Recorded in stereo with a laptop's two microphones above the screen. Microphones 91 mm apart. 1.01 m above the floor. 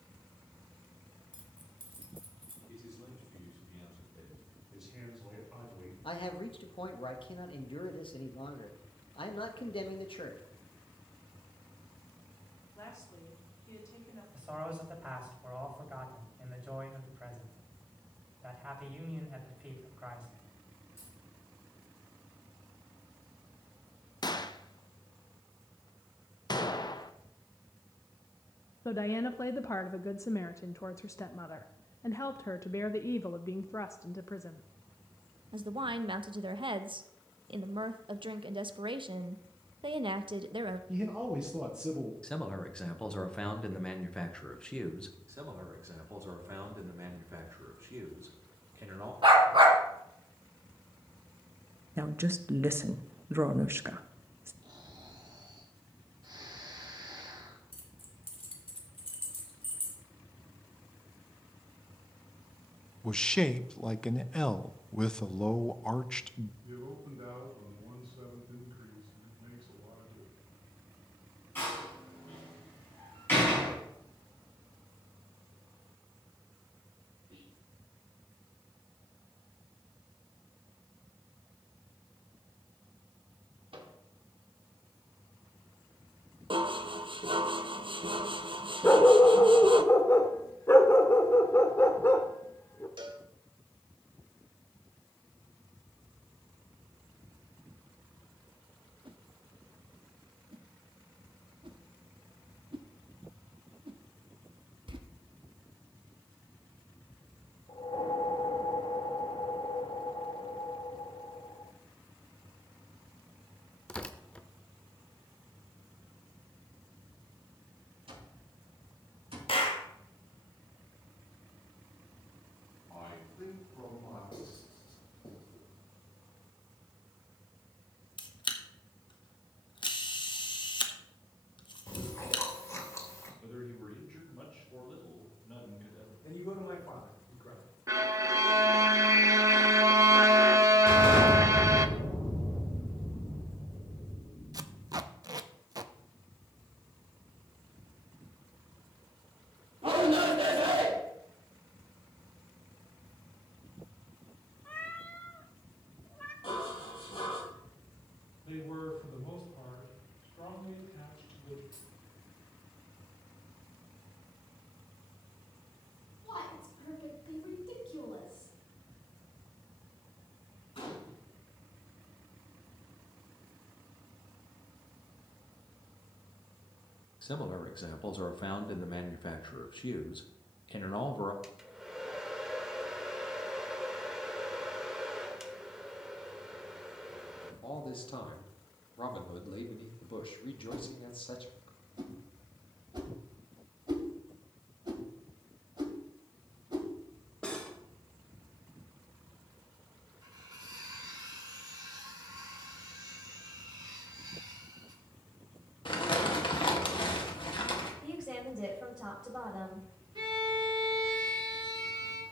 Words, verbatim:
It is late for you to be out of bed. His hands lay idly. I have reached a point where I cannot endure this any longer. I am not condemning the church. Lastly, he had taken up the sorrows of the past were all forgotten in the joy of the present. That happy union at the feet of Christ. So Diana played the part of a good Samaritan towards her stepmother, and helped her to bear the evil of being thrust into prison. As the wine mounted to their heads, in the mirth of drink and desperation, they enacted their own. He had always thought Sybil. Similar examples are found in the manufacture of shoes. Similar examples are found in the manufacture of shoes. Can it all? Now just listen, Dronushka. Was shaped like an L with a low arched. It opened out on one seventh increase, and it makes a lot of difference. Whether you were injured much or little, none could ever. And you go to my father, he cried. They were, for the most part, strongly attached to the... Why, it's perfectly ridiculous. Similar examples are found in the manufacture of shoes. In an all variety. All this time, Robin Hood lay beneath the bush, rejoicing at such He examined it from top to bottom.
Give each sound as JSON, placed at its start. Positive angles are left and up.
{"t": 1.3, "sound": "keys jangling", "side_deg": -60, "distance_m": 1.5}
{"t": 2.7, "sound": "a man speaking", "side_deg": 35, "distance_m": 6.5}
{"t": 4.7, "sound": "a man speaking", "side_deg": -5, "distance_m": 4.5}
{"t": 6.0, "sound": "a man speaking", "side_deg": 70, "distance_m": 1.2}
{"t": 12.8, "sound": "a woman speaking", "side_deg": 35, "distance_m": 2.0}
{"t": 14.3, "sound": "a man speaking", "side_deg": -15, "distance_m": 5.5}
{"t": 21.0, "sound": "a dropped coin", "side_deg": 30, "distance_m": 5.5}
{"t": 24.2, "sound": "a gunshot", "side_deg": 50, "distance_m": 0.6}
{"t": 28.9, "sound": "a woman speaking", "side_deg": 35, "distance_m": 0.5}
{"t": 35.5, "sound": "a woman speaking", "side_deg": -65, "distance_m": 0.6}
{"t": 40.9, "sound": "a man speaking", "side_deg": -10, "distance_m": 1.4}
{"t": 42.2, "sound": "a man speaking", "side_deg": 10, "distance_m": 0.9}
{"t": 45.3, "sound": "a man speaking", "side_deg": -35, "distance_m": 2.5}
{"t": 49.2, "sound": "a dog barking", "side_deg": -70, "distance_m": 2.0}
{"t": 52.0, "sound": "a woman speaking", "side_deg": -30, "distance_m": 0.7}
{"t": 54.6, "sound": "snoring", "side_deg": -50, "distance_m": 1.5}
{"t": 57.7, "sound": "keys jangling", "side_deg": 85, "distance_m": 1.7}
{"t": 63.0, "sound": "a man speaking", "side_deg": 10, "distance_m": 0.6}
{"t": 66.6, "sound": "a man speaking", "side_deg": -80, "distance_m": 4.0}
{"t": 71.5, "sound": "a door slam", "side_deg": 25, "distance_m": 5.5}
{"t": 77.3, "sound": "whispering", "side_deg": -75, "distance_m": 2.0}
{"t": 83.7, "sound": "a microwave", "side_deg": -80, "distance_m": 1.7}
{"t": 86.5, "sound": "dishes clattering", "side_deg": -70, "distance_m": 0.6}
{"t": 88.8, "sound": "a dog barking", "side_deg": 25, "distance_m": 1.2}
{"t": 93.0, "sound": "a cowbell", "side_deg": -60, "distance_m": 0.9}
{"t": 99.0, "sound": "a whoosh", "side_deg": -65, "distance_m": 1.0}
{"t": 104.9, "sound": "a door slam", "side_deg": -65, "distance_m": 1.0}
{"t": 107.7, "sound": "a whoosh", "side_deg": 80, "distance_m": 0.9}
{"t": 113.9, "sound": "tearing paper", "side_deg": 10, "distance_m": 0.7}
{"t": 118.1, "sound": "an alarm clock", "side_deg": -85, "distance_m": 5.0}
{"t": 119.5, "sound": "a clap", "side_deg": 80, "distance_m": 1.2}
{"t": 122.9, "sound": "a man speaking", "side_deg": 25, "distance_m": 6.0}
{"t": 124.3, "sound": "writing", "side_deg": 65, "distance_m": 5.0}
{"t": 128.2, "sound": "a camera shutter", "side_deg": 60, "distance_m": 0.9}
{"t": 131.9, "sound": "chewing", "side_deg": 35, "distance_m": 3.0}
{"t": 133.4, "sound": "a man speaking", "side_deg": 10, "distance_m": 4.0}
{"t": 136.2, "sound": "a man speaking", "side_deg": 45, "distance_m": 3.0}
{"t": 137.9, "sound": "a violin", "side_deg": -35, "distance_m": 0.5}
{"t": 140.9, "sound": "an explosion", "side_deg": 80, "distance_m": 4.5}
{"t": 144.5, "sound": "tape being pulled", "side_deg": -45, "distance_m": 0.5}
{"t": 149.8, "sound": "a shout", "side_deg": -85, "distance_m": 2.0}
{"t": 154.7, "sound": "a cat meowing", "side_deg": 15, "distance_m": 0.8}
{"t": 156.4, "sound": "dishes clattering", "side_deg": 80, "distance_m": 5.5}
{"t": 158.4, "sound": "a man speaking", "side_deg": 75, "distance_m": 5.0}
{"t": 161.7, "sound": "a dropped coin", "side_deg": 50, "distance_m": 5.5}
{"t": 166.2, "sound": "a woman speaking", "side_deg": 85, "distance_m": 4.0}
{"t": 170.8, "sound": "a gunshot", "side_deg": 85, "distance_m": 5.0}
{"t": 177.2, "sound": "a man speaking", "side_deg": 60, "distance_m": 1.1}
{"t": 181.4, "sound": "a hair dryer", "side_deg": -5, "distance_m": 1.2}
{"t": 187.6, "sound": "a man speaking", "side_deg": 70, "distance_m": 1.5}
{"t": 190.7, "sound": "a whoosh", "side_deg": -55, "distance_m": 2.0}
{"t": 197.4, "sound": "cutlery clinking", "side_deg": 10, "distance_m": 2.5}
{"t": 200.2, "sound": "cutlery clinking", "side_deg": -50, "distance_m": 1.9}
{"t": 205.8, "sound": "crumpling", "side_deg": 65, "distance_m": 1.7}
{"t": 208.0, "sound": "a woman speaking", "side_deg": -10, "distance_m": 4.5}
{"t": 210.2, "sound": "a violin", "side_deg": -55, "distance_m": 5.0}